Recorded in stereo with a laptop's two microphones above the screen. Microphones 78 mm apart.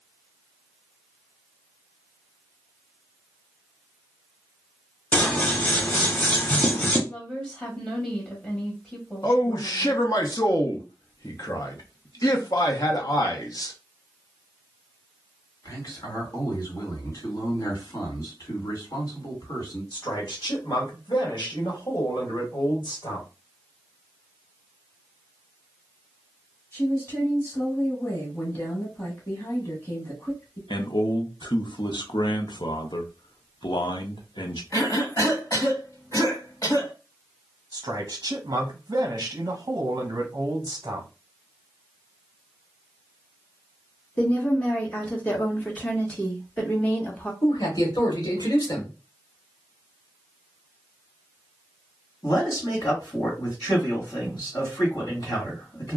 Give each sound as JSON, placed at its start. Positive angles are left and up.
{"t": 5.1, "sound": "scissors", "side_deg": 20, "distance_m": 0.6}
{"t": 7.1, "sound": "a woman speaking", "side_deg": 15, "distance_m": 0.7}
{"t": 9.2, "sound": "a man speaking", "side_deg": 50, "distance_m": 0.8}
{"t": 15.7, "sound": "a man speaking", "side_deg": 55, "distance_m": 1.5}
{"t": 19.9, "sound": "a man speaking", "side_deg": 70, "distance_m": 1.1}
{"t": 26.7, "sound": "a woman speaking", "side_deg": 30, "distance_m": 0.8}
{"t": 30.7, "sound": "a man speaking", "side_deg": 70, "distance_m": 0.6}
{"t": 34.7, "sound": "a cough", "side_deg": 45, "distance_m": 1.7}
{"t": 37.7, "sound": "a man speaking", "side_deg": -50, "distance_m": 0.7}
{"t": 44.2, "sound": "a woman speaking", "side_deg": 20, "distance_m": 1.0}
{"t": 47.4, "sound": "a man speaking", "side_deg": 55, "distance_m": 1.2}
{"t": 52.2, "sound": "a man speaking", "side_deg": 50, "distance_m": 1.5}